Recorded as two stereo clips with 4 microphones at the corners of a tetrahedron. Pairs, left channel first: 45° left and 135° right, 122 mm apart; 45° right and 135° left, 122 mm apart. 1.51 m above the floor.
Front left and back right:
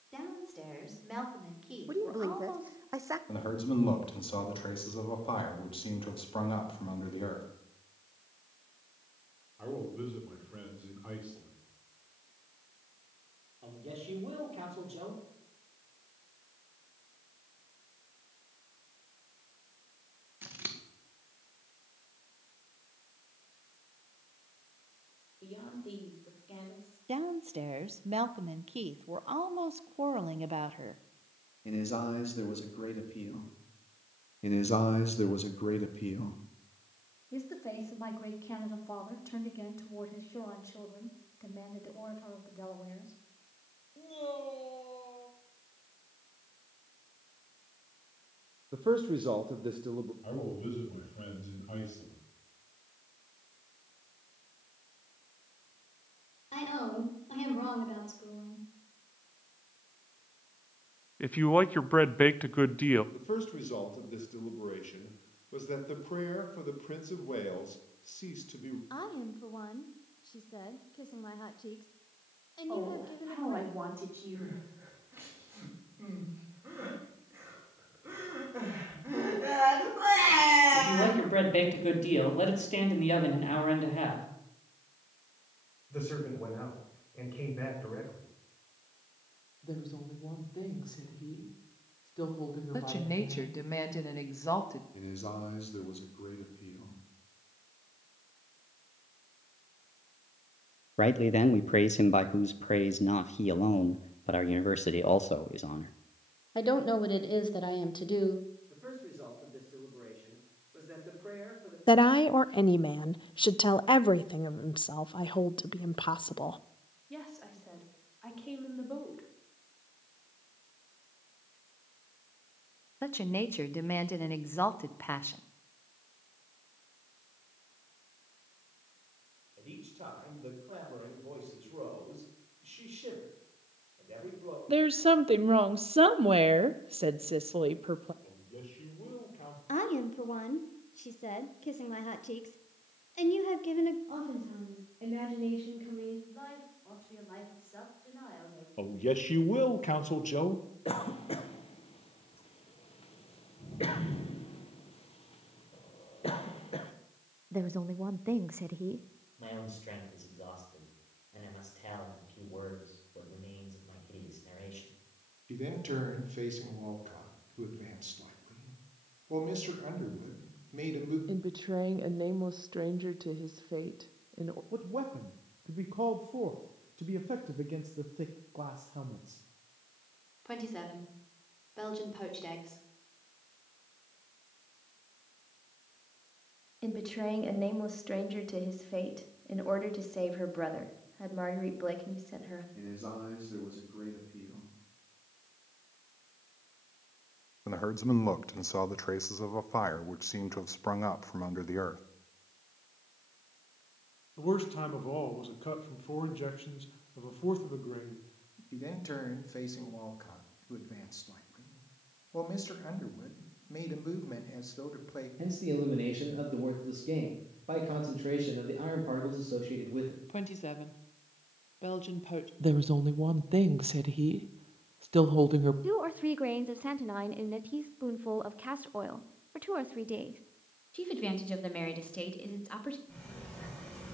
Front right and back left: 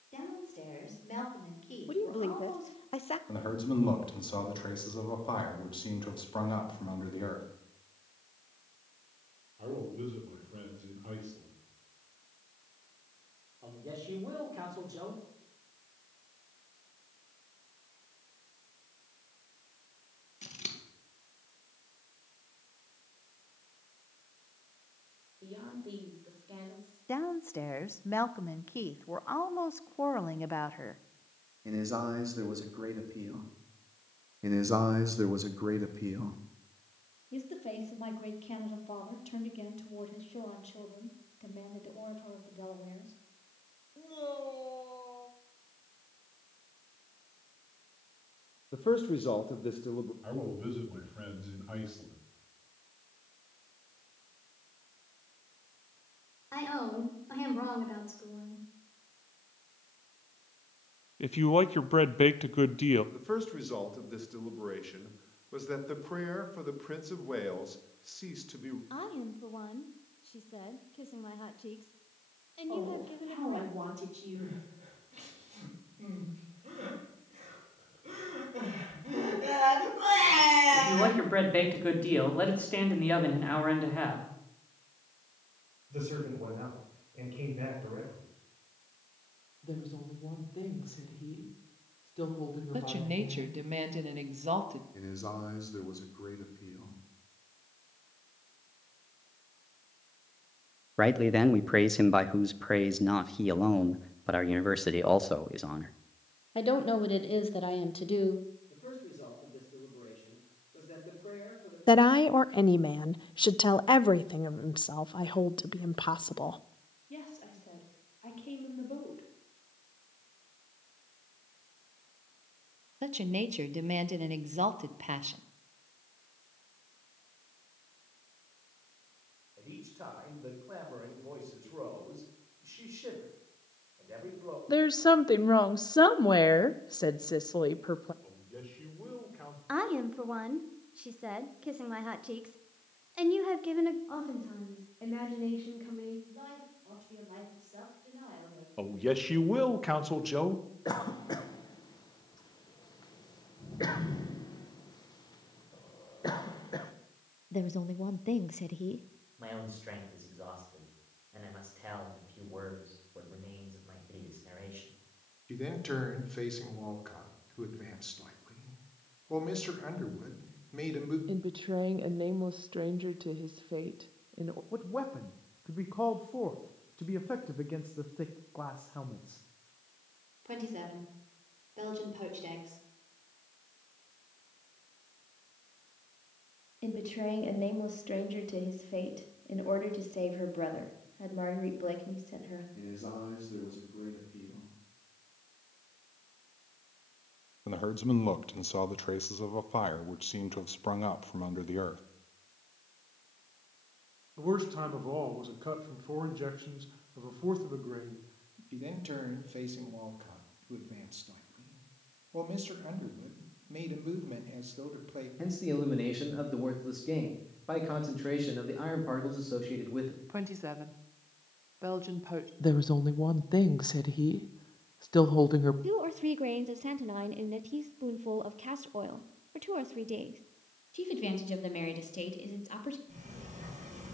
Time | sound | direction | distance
0.1 | a woman speaking | 45° right | 5.5 m
1.9 | a woman speaking | 75° right | 0.9 m
3.3 | a man speaking | 5° left | 3.5 m
9.6 | a man speaking | 145° left | 5 m
13.6 | a man speaking | 165° right | 5.5 m
20.4 | scissors | 60° right | 2 m
25.4 | a woman speaking | 85° left | 5 m
27.1 | a woman speaking | 115° right | 0.8 m
31.6 | a man speaking | 75° left | 2.5 m
34.4 | a man speaking | 70° left | 1.2 m
37.3 | a woman speaking | 20° right | 3 m
44.0 | a man speaking | 10° left | 3 m
48.7 | a man speaking | 85° right | 0.9 m
50.2 | a man speaking | 55° left | 7.5 m
56.5 | a woman speaking | 25° left | 5 m
61.2 | a man speaking | 30° right | 0.7 m
63.1 | a man speaking | 45° left | 2.5 m
68.9 | a woman speaking | 5° right | 1.6 m
72.7 | a woman speaking | 155° left | 5 m
74.3 | crying | 155° left | 6 m
80.7 | a man speaking | 30° left | 4 m
85.9 | a man speaking | 120° left | 7.5 m
89.6 | a woman speaking | 5° right | 3.5 m
92.7 | a woman speaking | 110° left | 1.9 m
94.9 | a man speaking | 15° left | 3 m
101.0 | a man speaking | 45° left | 0.6 m
106.5 | a woman speaking | 5° right | 1.6 m
108.7 | a man speaking | 50° right | 6 m
111.9 | a woman speaking | 5° left | 0.6 m
117.1 | a woman speaking | 40° right | 4.5 m
123.0 | a woman speaking | 115° left | 1.0 m
129.6 | a man speaking | 160° right | 6 m
134.7 | a woman speaking | 100° right | 0.8 m
138.2 | a man speaking | 35° left | 5 m
139.7 | a woman speaking | 55° left | 1.6 m
144.1 | a woman speaking | 120° right | 3.5 m
146.3 | a woman speaking | 120° left | 6 m
148.8 | a man speaking | 45° left | 1.6 m
150.8 | a cough | 10° left | 1.6 m
157.5 | a woman speaking | 65° right | 0.6 m
159.4 | a man speaking | 60° left | 6.5 m
165.5 | a man speaking | 130° right | 3.5 m
171.3 | a woman speaking | straight behind | 0.9 m
174.7 | a man speaking | 125° right | 1.2 m
180.4 | a woman speaking | 130° left | 4.5 m
186.8 | a woman speaking | 40° right | 2.5 m
192.8 | a man speaking | 55° right | 3.5 m
197.7 | a man speaking | 20° right | 0.8 m
204.4 | a man speaking | 85° left | 2 m
208.7 | a man speaking | 105° left | 2.5 m
215.4 | a man speaking | 135° right | 2 m
220.3 | a woman speaking | 65° left | 1.3 m
222.6 | a woman speaking | 100° right | 0.8 m
225.8 | a woman speaking | 150° left | 0.9 m
230.9 | a woman speaking | 35° right | 2.5 m
233.1 | a sliding door | 125° left | 8 m